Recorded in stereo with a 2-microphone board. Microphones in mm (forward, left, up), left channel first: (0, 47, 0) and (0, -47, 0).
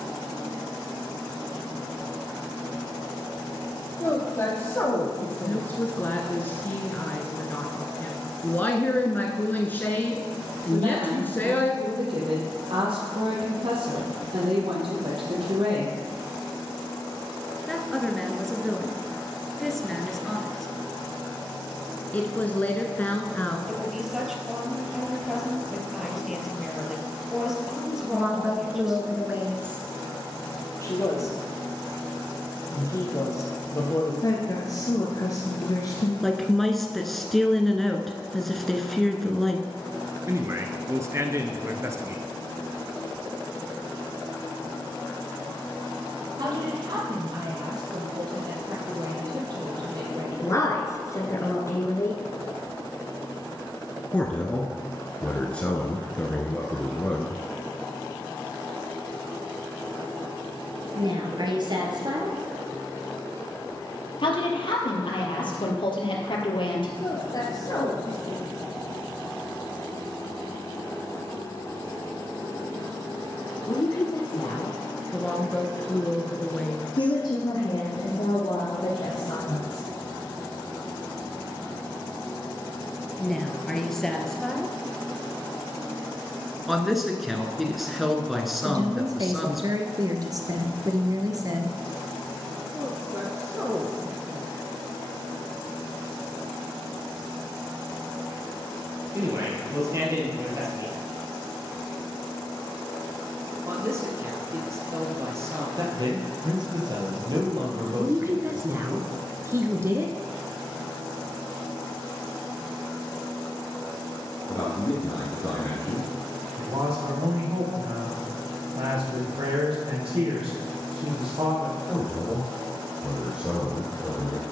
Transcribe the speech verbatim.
Oh, that's so. Snooks was glad those keen eyes were not on him. Do I hear in my cooling shade? Yes, you say I did. Asked for a confessor, and they went to fetch the curé. That other man was a villain. This man is honest. It was later found out. It would be such fun to have your cousin with eyes dancing merrily, or as fun as Rob flew over the waves. She was. And he was. Before the fact got so accustomed to their skin. Like mice that steal in and out, as if they feared the light. Anyway, we'll stand in to investigate. How did it happen, I asked, when Fulton and Freckle ran tiptoe to make ready? Lies, said the Earl angrily. Poor devil, muttered Selwyn, covering him up with his rug. Now, are you satisfied? How did it happen, I asked, when Fulton had crept away and... Oh, that's so... Will you confess now? The longboat flew over the waves. Hugh took her hand, and for a while they kept silence. Now, are you satisfied? On this account, it is held by some that the sons... very clear to Sven, but he merely said, "Oh, that's so." Anyway, we'll stand in to investigate. On this account, it is held by some that day Prince Gisela no longer voted. Will you confess now? He who did it? About midnight, as I mentioned. It was our only hope now, as with prayers and tears, she was fought. Oh, well, Mother Sullivan,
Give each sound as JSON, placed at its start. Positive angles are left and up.
{"t": 4.0, "sound": "a woman speaking", "side_deg": 25, "distance_m": 4.0}
{"t": 5.5, "sound": "a woman speaking", "side_deg": 25, "distance_m": 1.2}
{"t": 8.4, "sound": "a woman speaking", "side_deg": 20, "distance_m": 1.1}
{"t": 10.7, "sound": "a woman speaking", "side_deg": -70, "distance_m": 4.0}
{"t": 17.7, "sound": "a woman speaking", "side_deg": 5, "distance_m": 1.3}
{"t": 22.1, "sound": "a woman speaking", "side_deg": 15, "distance_m": 1.1}
{"t": 23.7, "sound": "a woman speaking", "side_deg": -5, "distance_m": 2.5}
{"t": 28.1, "sound": "a woman speaking", "side_deg": -20, "distance_m": 1.7}
{"t": 30.8, "sound": "a man speaking", "side_deg": 30, "distance_m": 3.0}
{"t": 34.2, "sound": "a woman speaking", "side_deg": 40, "distance_m": 1.8}
{"t": 36.2, "sound": "a woman speaking", "side_deg": 0, "distance_m": 1.1}
{"t": 40.3, "sound": "a man speaking", "side_deg": -30, "distance_m": 1.2}
{"t": 46.4, "sound": "a woman speaking", "side_deg": -50, "distance_m": 3.5}
{"t": 50.4, "sound": "a woman speaking", "side_deg": 35, "distance_m": 1.9}
{"t": 54.1, "sound": "a man speaking", "side_deg": 10, "distance_m": 1.2}
{"t": 61.0, "sound": "a woman speaking", "side_deg": -50, "distance_m": 2.5}
{"t": 64.2, "sound": "a woman speaking", "side_deg": 60, "distance_m": 2.5}
{"t": 67.0, "sound": "a woman speaking", "side_deg": 45, "distance_m": 2.5}
{"t": 73.7, "sound": "a woman speaking", "side_deg": 50, "distance_m": 3.5}
{"t": 75.1, "sound": "a woman speaking", "side_deg": 15, "distance_m": 1.3}
{"t": 77.0, "sound": "a woman speaking", "side_deg": 50, "distance_m": 2.5}
{"t": 83.2, "sound": "a woman speaking", "side_deg": 5, "distance_m": 1.7}
{"t": 86.7, "sound": "a man speaking", "side_deg": 0, "distance_m": 1.4}
{"t": 88.6, "sound": "a woman speaking", "side_deg": -40, "distance_m": 1.4}
{"t": 92.7, "sound": "a woman speaking", "side_deg": -25, "distance_m": 1.5}
{"t": 99.1, "sound": "a man speaking", "side_deg": -35, "distance_m": 3.0}
{"t": 103.7, "sound": "a man speaking", "side_deg": -30, "distance_m": 2.5}
{"t": 105.8, "sound": "a man speaking", "side_deg": -45, "distance_m": 3.0}
{"t": 108.0, "sound": "a woman speaking", "side_deg": -30, "distance_m": 1.3}
{"t": 114.5, "sound": "a man speaking", "side_deg": 30, "distance_m": 2.5}
{"t": 116.6, "sound": "a man speaking", "side_deg": -70, "distance_m": 5.0}
{"t": 121.9, "sound": "a man speaking", "side_deg": -10, "distance_m": 3.5}